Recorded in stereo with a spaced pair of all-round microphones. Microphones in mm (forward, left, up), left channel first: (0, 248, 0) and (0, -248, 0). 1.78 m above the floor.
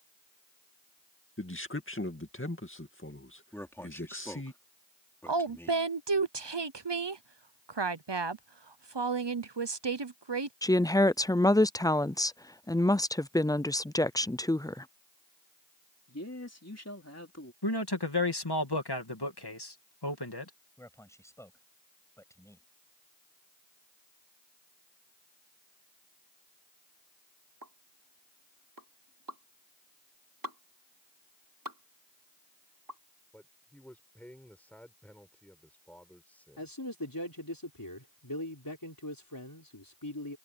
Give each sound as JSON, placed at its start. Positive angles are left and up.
{"t": 1.4, "sound": "a man speaking", "side_deg": 25}
{"t": 3.5, "sound": "a man speaking", "side_deg": 5}
{"t": 5.3, "sound": "a woman speaking", "side_deg": -55}
{"t": 10.6, "sound": "a woman speaking", "side_deg": 5}
{"t": 16.1, "sound": "a man speaking", "side_deg": 30}
{"t": 17.6, "sound": "a man speaking", "side_deg": 50}
{"t": 20.8, "sound": "a man speaking", "side_deg": 5}
{"t": 27.6, "sound": "a pop", "side_deg": -40}
{"t": 33.3, "sound": "a man speaking", "side_deg": 5}
{"t": 36.6, "sound": "a man speaking", "side_deg": 40}